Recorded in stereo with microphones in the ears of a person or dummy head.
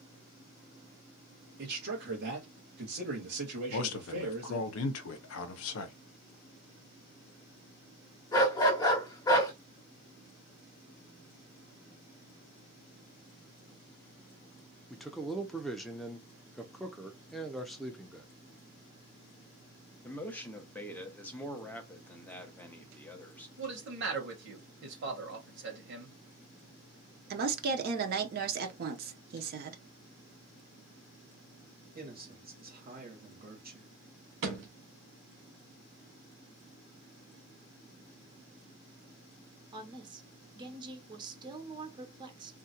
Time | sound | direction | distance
1.6 | a man speaking | 60° right (ahead or behind) | 1.9 m
3.7 | a man speaking | 80° left | 0.7 m
8.3 | a dog barking | 20° left (ahead or behind) | 1.3 m
14.9 | a man speaking | centre (ahead or behind) | 0.6 m
20.0 | a man speaking | 10° left (ahead or behind) | 0.8 m
23.6 | a man speaking | 65° right (ahead or behind) | 1.5 m
27.3 | a woman speaking | 50° right (ahead or behind) | 0.9 m
31.9 | a man speaking | 50° right (ahead or behind) | 1.8 m
34.4 | a thud | 65° right (ahead or behind) | 1.8 m
39.7 | a woman speaking | 20° right (ahead or behind) | 0.9 m